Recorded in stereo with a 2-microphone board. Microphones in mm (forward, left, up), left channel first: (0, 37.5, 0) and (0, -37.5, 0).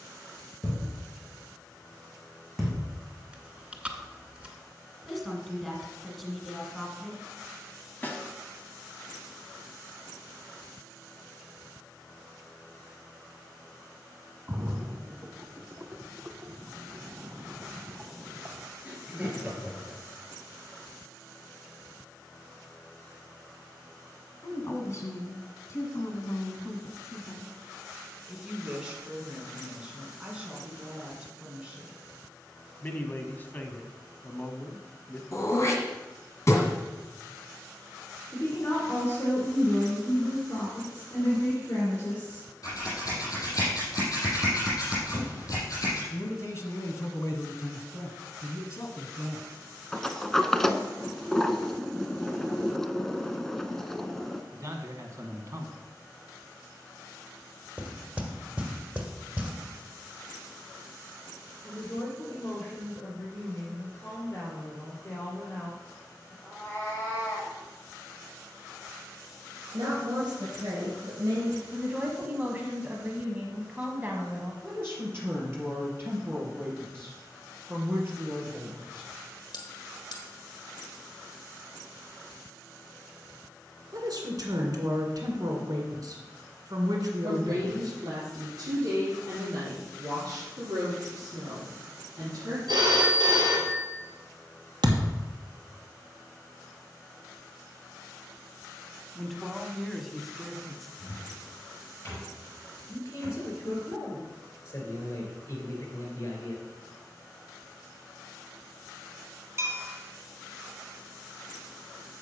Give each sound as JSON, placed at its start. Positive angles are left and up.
{"t": 0.6, "sound": "a thud", "side_deg": 0, "distance_m": 2.5}
{"t": 3.3, "sound": "chewing", "side_deg": -15, "distance_m": 1.2}
{"t": 5.0, "sound": "a woman speaking", "side_deg": 0, "distance_m": 2.0}
{"t": 8.0, "sound": "a snare drum", "side_deg": 25, "distance_m": 1.1}
{"t": 14.5, "sound": "a splash", "side_deg": -30, "distance_m": 0.5}
{"t": 18.9, "sound": "laughter", "side_deg": -20, "distance_m": 3.0}
{"t": 24.4, "sound": "a woman speaking", "side_deg": 40, "distance_m": 1.9}
{"t": 28.3, "sound": "a woman speaking", "side_deg": -15, "distance_m": 2.5}
{"t": 32.8, "sound": "a man speaking", "side_deg": 25, "distance_m": 1.0}
{"t": 35.3, "sound": "throat clearing", "side_deg": 40, "distance_m": 1.9}
{"t": 38.3, "sound": "a woman speaking", "side_deg": 30, "distance_m": 3.0}
{"t": 42.6, "sound": "scissors", "side_deg": 45, "distance_m": 3.5}
{"t": 46.1, "sound": "a man speaking", "side_deg": 40, "distance_m": 1.6}
{"t": 49.9, "sound": "a sliding door", "side_deg": 5, "distance_m": 0.6}
{"t": 54.5, "sound": "a man speaking", "side_deg": -40, "distance_m": 1.4}
{"t": 57.8, "sound": "knocking", "side_deg": -15, "distance_m": 1.6}
{"t": 61.6, "sound": "a woman speaking", "side_deg": 30, "distance_m": 3.5}
{"t": 66.4, "sound": "a cat meowing", "side_deg": 30, "distance_m": 4.5}
{"t": 69.7, "sound": "a woman speaking", "side_deg": -65, "distance_m": 3.0}
{"t": 71.7, "sound": "a woman speaking", "side_deg": -20, "distance_m": 1.2}
{"t": 74.6, "sound": "a woman speaking", "side_deg": -35, "distance_m": 4.0}
{"t": 79.5, "sound": "a bell", "side_deg": 60, "distance_m": 1.1}
{"t": 83.9, "sound": "a woman speaking", "side_deg": -55, "distance_m": 2.0}
{"t": 87.2, "sound": "a woman speaking", "side_deg": -50, "distance_m": 4.5}
{"t": 92.7, "sound": "a phone ringing", "side_deg": -65, "distance_m": 3.0}
{"t": 94.8, "sound": "a thud", "side_deg": -75, "distance_m": 1.2}
{"t": 99.2, "sound": "a man speaking", "side_deg": 0, "distance_m": 1.0}
{"t": 101.0, "sound": "a cupboard door", "side_deg": 30, "distance_m": 5.0}
{"t": 102.9, "sound": "a man speaking", "side_deg": 35, "distance_m": 3.0}
{"t": 109.6, "sound": "a bell", "side_deg": -40, "distance_m": 0.9}